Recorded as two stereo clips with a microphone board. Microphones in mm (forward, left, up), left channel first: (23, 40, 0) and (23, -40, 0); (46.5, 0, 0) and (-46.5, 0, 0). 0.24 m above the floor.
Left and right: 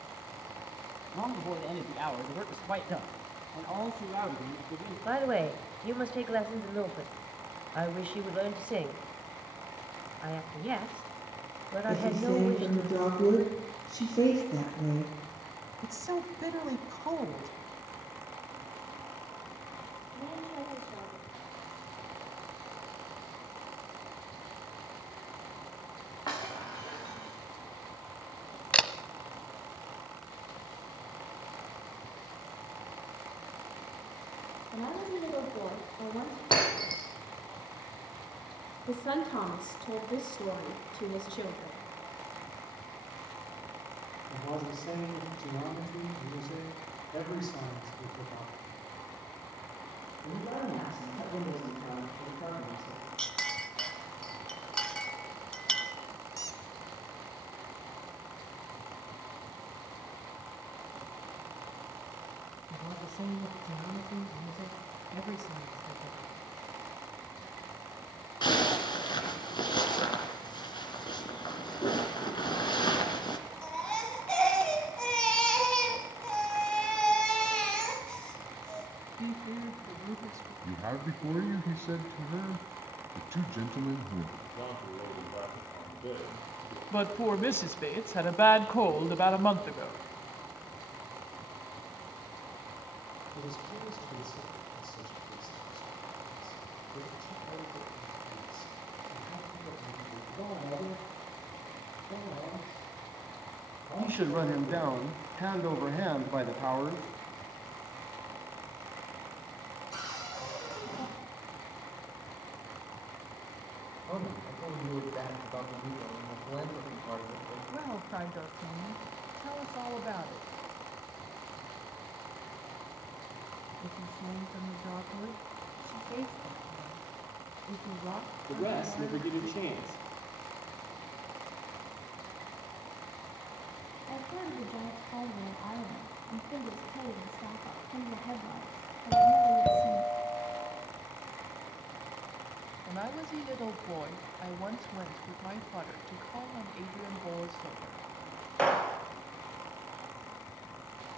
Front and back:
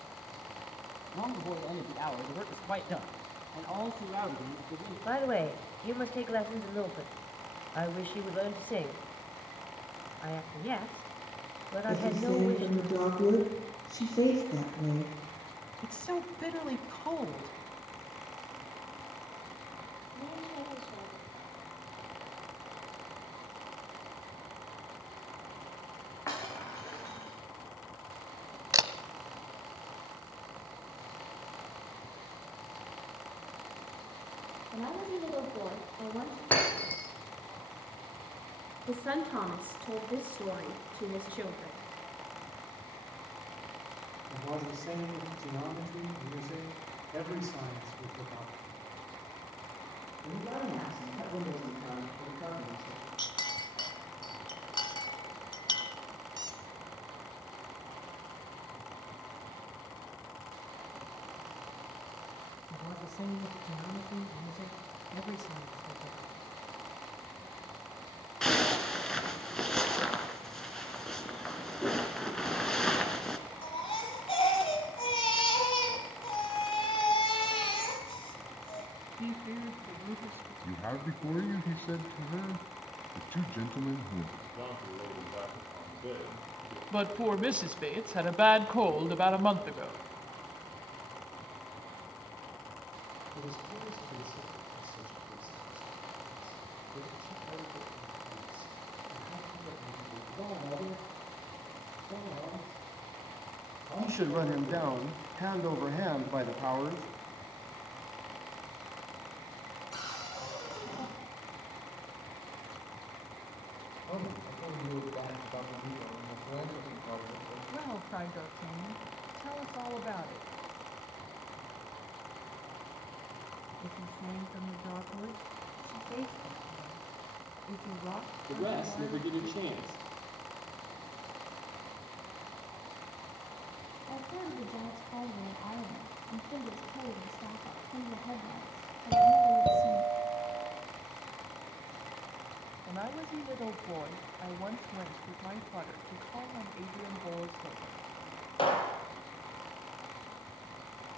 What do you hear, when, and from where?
1.1 s a man speaking: 10° left, 2.5 m; by 5.0 s 135° right, 3 m
5.0 s a woman speaking: 40° right, 1.1 m
11.9 s a woman speaking: 50° left, 4.5 m
15.8 s a woman speaking: 75° right, 1.7 m
20.1 s a woman speaking: 25° left, 8 m
26.3 s breaking glass: 60° left, 9 m
28.7 s a camera shutter: 160° left, 1.0 m
34.7 s a woman speaking: 105° left, 6.5 m
36.5 s breaking glass: 70° left, 7 m
38.9 s a woman speaking: 105° left, 4 m
44.3 s a man speaking: 115° left, 9.5 m
50.2 s a man speaking: 110° left, 9 m
53.2 s a clink: 15° left, 1.4 m
56.4 s a squeak: 135° left, 1.2 m
62.7 s a man speaking: 35° right, 3 m
68.4 s a zipper: 85° left, 2.5 m
73.6 s a baby crying: 10° left, 4 m
79.2 s a woman speaking: 120° right, 1.8 m
80.6 s a man speaking: 55° right, 1.1 m
84.4 s a man speaking: 105° left, 7.5 m
86.9 s a woman speaking: 115° left, 1.0 m
93.3 s a man speaking: 105° left, 9.5 m
100.3 s a man speaking: 75° left, 6 m
104.0 s a man speaking: 140° right, 1.6 m
109.9 s a cupboard door: 50° left, 8.5 m
114.1 s a man speaking: straight ahead, 9 m
117.7 s a woman speaking: 55° right, 1.2 m
123.8 s a woman speaking: 50° right, 1.4 m
128.5 s a man speaking: 145° left, 4.5 m
134.1 s a woman speaking: 35° left, 1.9 m
139.1 s a doorbell: 160° left, 4.5 m
142.9 s a woman speaking: 165° right, 1.2 m
148.6 s a gunshot: 15° left, 5.5 m